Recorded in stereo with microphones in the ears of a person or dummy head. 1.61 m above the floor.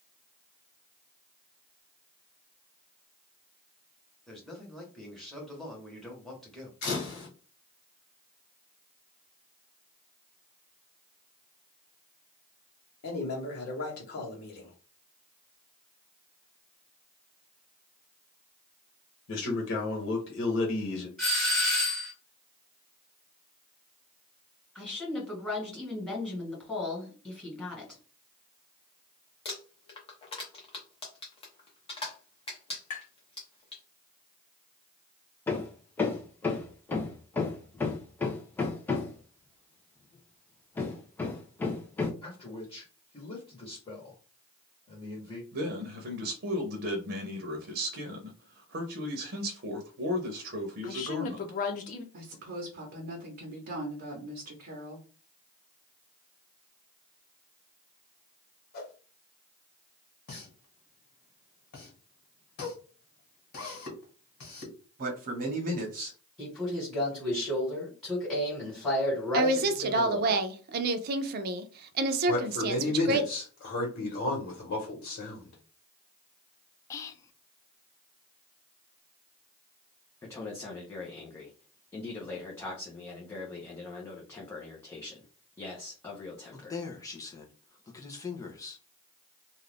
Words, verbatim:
There's nothing like being shoved along when you don't want to go. Any member had a right to call a meeting. Mister McGowan looked ill at ease. I shouldn't have begrudged even Benjamin the pole if he'd got it. After which, he lifted the spell, and the invader. Then, having despoiled the dead man-eater of his skin, Hercules henceforth wore this trophy as I a garment. I shouldn't have begrudged even... I suppose, Papa, nothing can be done about Mister Carroll. But for many minutes... He put his gun to his shoulder, took aim, and fired right... I resisted all the way, a new thing for me, in a circumstance which great... But for many minutes, the heart beat on with a muffled sound. Her tone had sounded very angry. Indeed, of late, her talks of me had invariably ended on a note of temper and irritation. Yes, of real temper. Look there, she said. Look at his fingers.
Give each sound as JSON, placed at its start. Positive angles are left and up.
{"t": 4.3, "sound": "a man speaking", "side_deg": 5, "distance_m": 1.3}
{"t": 6.8, "sound": "a camera shutter", "side_deg": 65, "distance_m": 1.6}
{"t": 13.0, "sound": "a man speaking", "side_deg": 60, "distance_m": 1.3}
{"t": 19.3, "sound": "a man speaking", "side_deg": 80, "distance_m": 1.1}
{"t": 21.2, "sound": "a doorbell", "side_deg": 5, "distance_m": 1.8}
{"t": 24.8, "sound": "a woman speaking", "side_deg": 5, "distance_m": 1.7}
{"t": 29.4, "sound": "crumpling", "side_deg": 35, "distance_m": 1.0}
{"t": 32.9, "sound": "tapping", "side_deg": 45, "distance_m": 1.0}
{"t": 35.5, "sound": "hammering", "side_deg": 15, "distance_m": 0.6}
{"t": 42.2, "sound": "a man speaking", "side_deg": 30, "distance_m": 1.3}
{"t": 45.5, "sound": "a man speaking", "side_deg": -60, "distance_m": 0.7}
{"t": 50.8, "sound": "a woman speaking", "side_deg": 40, "distance_m": 0.5}
{"t": 52.1, "sound": "a woman speaking", "side_deg": -50, "distance_m": 0.9}
{"t": 58.7, "sound": "a whoosh", "side_deg": 60, "distance_m": 0.9}
{"t": 60.3, "sound": "a pop", "side_deg": 60, "distance_m": 1.7}
{"t": 65.0, "sound": "a man speaking", "side_deg": -50, "distance_m": 1.0}
{"t": 66.4, "sound": "a man speaking", "side_deg": 5, "distance_m": 1.5}
{"t": 69.3, "sound": "a woman speaking", "side_deg": -55, "distance_m": 0.5}
{"t": 72.3, "sound": "a man speaking", "side_deg": 65, "distance_m": 1.4}
{"t": 76.9, "sound": "whispering", "side_deg": 20, "distance_m": 0.6}
{"t": 80.2, "sound": "a man speaking", "side_deg": 15, "distance_m": 0.8}
{"t": 86.5, "sound": "a man speaking", "side_deg": 20, "distance_m": 0.8}